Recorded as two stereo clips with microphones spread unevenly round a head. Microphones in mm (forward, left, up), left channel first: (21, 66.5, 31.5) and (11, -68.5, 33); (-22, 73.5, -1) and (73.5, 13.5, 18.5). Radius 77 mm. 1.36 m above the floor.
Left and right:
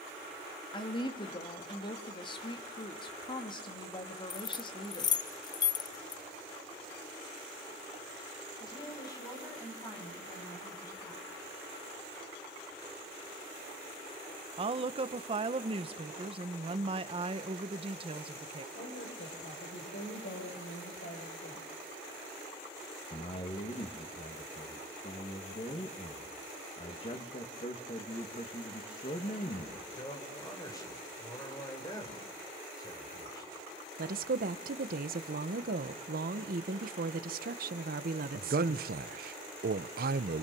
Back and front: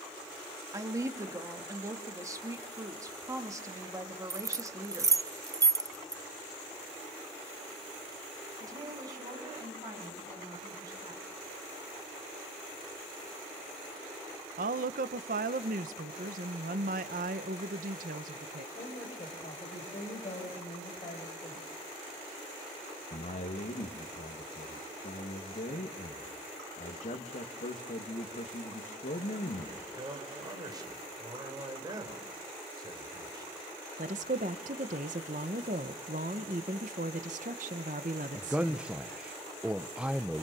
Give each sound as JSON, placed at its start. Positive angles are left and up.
{"t": 0.7, "sound": "a woman speaking", "azimuth_deg": 30, "distance_m": 2.5}
{"t": 4.3, "sound": "keys jangling", "azimuth_deg": 25, "distance_m": 0.7}
{"t": 8.6, "sound": "a woman speaking", "azimuth_deg": 20, "distance_m": 8.5}
{"t": 14.6, "sound": "a woman speaking", "azimuth_deg": -40, "distance_m": 1.0}
{"t": 18.8, "sound": "a woman speaking", "azimuth_deg": 100, "distance_m": 7.5}
{"t": 23.1, "sound": "a man speaking", "azimuth_deg": 135, "distance_m": 2.5}
{"t": 29.9, "sound": "a man speaking", "azimuth_deg": 20, "distance_m": 7.0}
{"t": 34.0, "sound": "a woman speaking", "azimuth_deg": -75, "distance_m": 1.2}
{"t": 38.3, "sound": "a man speaking", "azimuth_deg": -120, "distance_m": 0.7}